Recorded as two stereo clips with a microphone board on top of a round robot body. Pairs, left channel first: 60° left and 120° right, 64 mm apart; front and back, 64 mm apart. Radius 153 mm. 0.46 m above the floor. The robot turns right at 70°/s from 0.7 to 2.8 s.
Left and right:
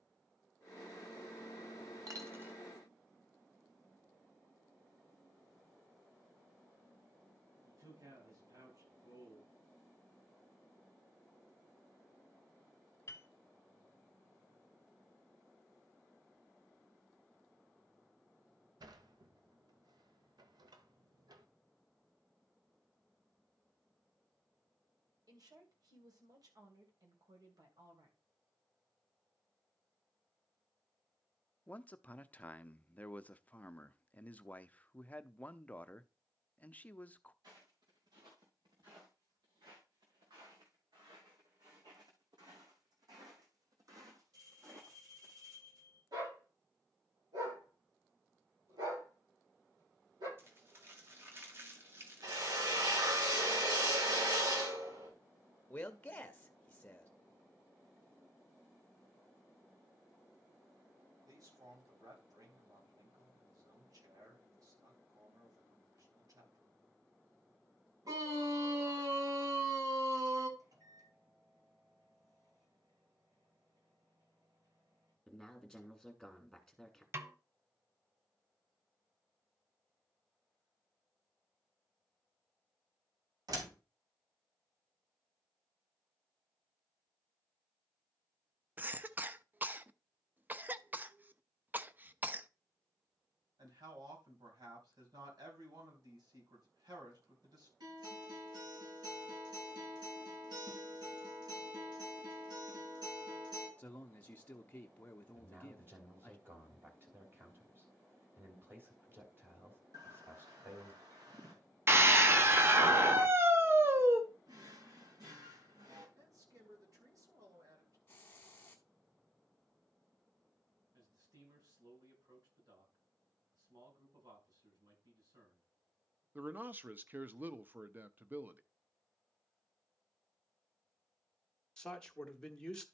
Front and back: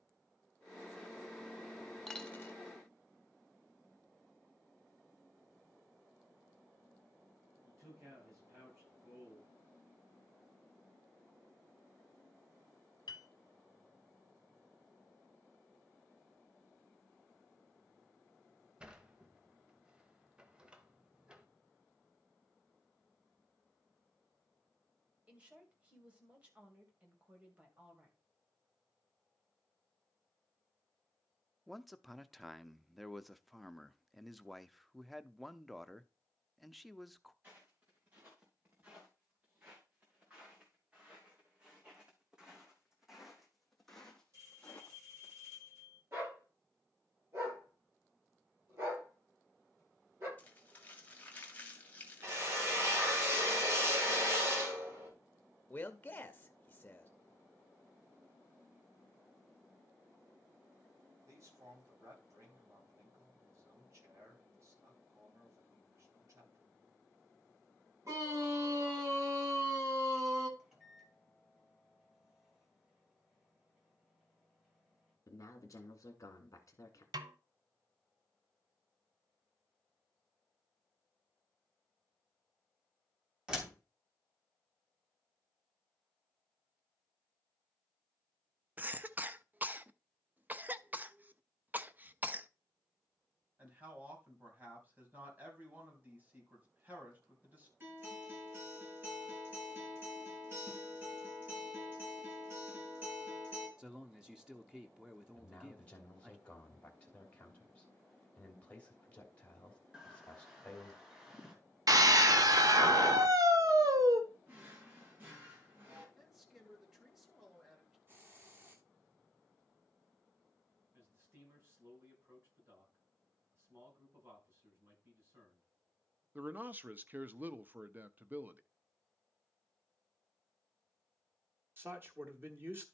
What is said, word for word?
Took out his pouch of gold. In short, he was much honored and courted by all ranks. Once upon a time there was a farmer and his wife who had one daughter, and she was Well, guess, he said. These formed a red ring around Lincoln in his own chair in the snug corner of the congressional chapel. But now the generals are gone back to their camp. And how often, perhaps, has not every one of these secrets perished with the dis- So long as you still keep wherewithal to give. Now the generals are gone back to their counters, and in place of projectiles, dispatched failed. And Skimmer the tree swallow added. As the steamer slowly approached the dock, a small group of officers might be discerned. The rhinoceros cares little for adaptability. Such would have been used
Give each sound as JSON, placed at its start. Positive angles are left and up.
{"t": 2.1, "sound": "a dropped coin", "azimuth_deg": -85, "distance_m": 0.7}
{"t": 7.6, "sound": "a man speaking", "azimuth_deg": -140, "distance_m": 6.5}
{"t": 13.1, "sound": "a piano", "azimuth_deg": 5, "distance_m": 0.8}
{"t": 18.8, "sound": "a sliding door", "azimuth_deg": -105, "distance_m": 0.8}
{"t": 25.3, "sound": "a woman speaking", "azimuth_deg": -110, "distance_m": 3.0}
{"t": 31.7, "sound": "a man speaking", "azimuth_deg": 90, "distance_m": 0.8}
{"t": 37.4, "sound": "footsteps", "azimuth_deg": -120, "distance_m": 4.5}
{"t": 44.3, "sound": "a bell", "azimuth_deg": -135, "distance_m": 7.0}
{"t": 46.1, "sound": "a dog barking", "azimuth_deg": -130, "distance_m": 6.0}
{"t": 50.4, "sound": "crumpling", "azimuth_deg": -65, "distance_m": 1.7}
{"t": 52.2, "sound": "a drill", "azimuth_deg": -135, "distance_m": 3.5}
{"t": 55.7, "sound": "a man speaking", "azimuth_deg": 25, "distance_m": 1.0}
{"t": 61.3, "sound": "a man speaking", "azimuth_deg": -140, "distance_m": 4.5}
{"t": 68.0, "sound": "a scream", "azimuth_deg": -140, "distance_m": 6.0}
{"t": 70.6, "sound": "a microwave", "azimuth_deg": -100, "distance_m": 3.0}
{"t": 75.3, "sound": "a man speaking", "azimuth_deg": -35, "distance_m": 2.5}
{"t": 77.1, "sound": "a snare drum", "azimuth_deg": -170, "distance_m": 0.8}
{"t": 83.5, "sound": "a door slam", "azimuth_deg": -105, "distance_m": 3.5}
{"t": 88.8, "sound": "a cough", "azimuth_deg": -150, "distance_m": 0.8}
{"t": 93.6, "sound": "a man speaking", "azimuth_deg": -120, "distance_m": 4.0}
{"t": 97.8, "sound": "a guitar", "azimuth_deg": -125, "distance_m": 5.5}
{"t": 103.8, "sound": "a man speaking", "azimuth_deg": 105, "distance_m": 0.8}
{"t": 105.4, "sound": "a man speaking", "azimuth_deg": -70, "distance_m": 3.0}
{"t": 109.9, "sound": "a bird", "azimuth_deg": -100, "distance_m": 3.0}
{"t": 111.9, "sound": "a scream", "azimuth_deg": -170, "distance_m": 1.4}
{"t": 114.5, "sound": "a drawer", "azimuth_deg": -115, "distance_m": 4.0}
{"t": 116.2, "sound": "a man speaking", "azimuth_deg": -100, "distance_m": 3.0}
{"t": 118.1, "sound": "a hiss", "azimuth_deg": 120, "distance_m": 0.8}
{"t": 120.9, "sound": "a man speaking", "azimuth_deg": -130, "distance_m": 4.5}
{"t": 126.3, "sound": "a man speaking", "azimuth_deg": -150, "distance_m": 0.7}
{"t": 131.8, "sound": "a man speaking", "azimuth_deg": 135, "distance_m": 1.4}